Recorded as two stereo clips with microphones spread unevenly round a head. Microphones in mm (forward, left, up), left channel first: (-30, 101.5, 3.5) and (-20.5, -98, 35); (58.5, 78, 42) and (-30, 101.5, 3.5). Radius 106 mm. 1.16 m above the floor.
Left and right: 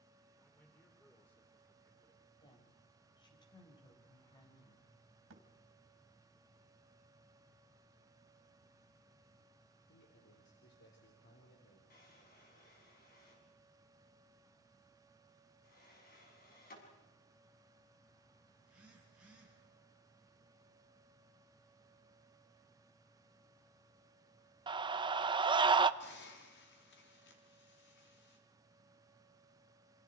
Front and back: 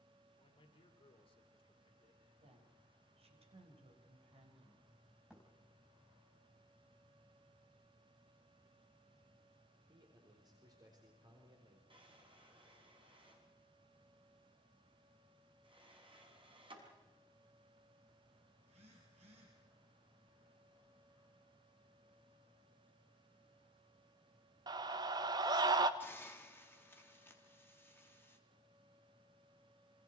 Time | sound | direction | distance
0.4 | a man speaking | 10° left | 3.5 m
2.4 | a woman speaking | 160° left | 5 m
5.3 | a thud | 105° right | 3.5 m
9.9 | a man speaking | 120° left | 4 m
11.9 | a drawer | 140° left | 6 m
18.6 | a phone buzzing | 170° right | 8 m
24.7 | a scream | 155° right | 1.2 m
26.0 | a hiss | 55° left | 3 m